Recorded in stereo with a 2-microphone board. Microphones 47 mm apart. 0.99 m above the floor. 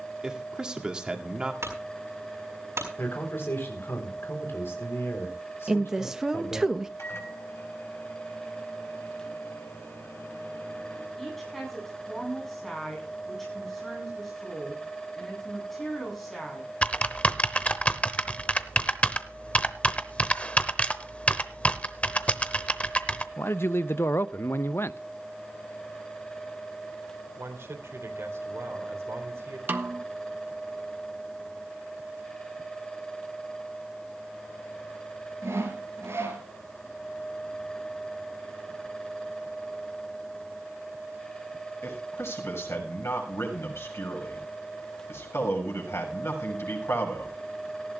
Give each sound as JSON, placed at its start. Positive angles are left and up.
{"t": 0.2, "sound": "a man speaking", "side_deg": -20, "distance_m": 2.0}
{"t": 1.6, "sound": "a clunk", "side_deg": -75, "distance_m": 5.0}
{"t": 3.0, "sound": "a man speaking", "side_deg": 55, "distance_m": 3.5}
{"t": 5.7, "sound": "a woman speaking", "side_deg": -10, "distance_m": 0.9}
{"t": 7.0, "sound": "a microwave", "side_deg": 65, "distance_m": 4.0}
{"t": 11.2, "sound": "a woman speaking", "side_deg": 5, "distance_m": 8.5}
{"t": 16.8, "sound": "typing on a keyboard", "side_deg": 25, "distance_m": 0.7}
{"t": 23.4, "sound": "a man speaking", "side_deg": 60, "distance_m": 0.6}
{"t": 27.4, "sound": "a man speaking", "side_deg": -75, "distance_m": 3.5}
{"t": 29.7, "sound": "a snare drum", "side_deg": -45, "distance_m": 1.1}
{"t": 35.4, "sound": "sawing", "side_deg": -75, "distance_m": 3.0}
{"t": 41.8, "sound": "a man speaking", "side_deg": 65, "distance_m": 6.5}